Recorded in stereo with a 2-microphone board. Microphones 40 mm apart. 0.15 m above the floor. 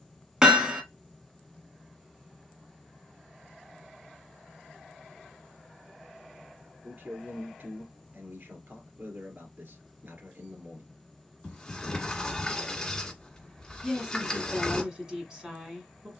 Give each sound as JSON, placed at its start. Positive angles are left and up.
{"t": 0.4, "sound": "hammering", "side_deg": -20, "distance_m": 1.0}
{"t": 6.8, "sound": "a man speaking", "side_deg": -60, "distance_m": 1.9}
{"t": 11.4, "sound": "a sliding door", "side_deg": 15, "distance_m": 1.4}
{"t": 13.8, "sound": "a woman speaking", "side_deg": -20, "distance_m": 1.5}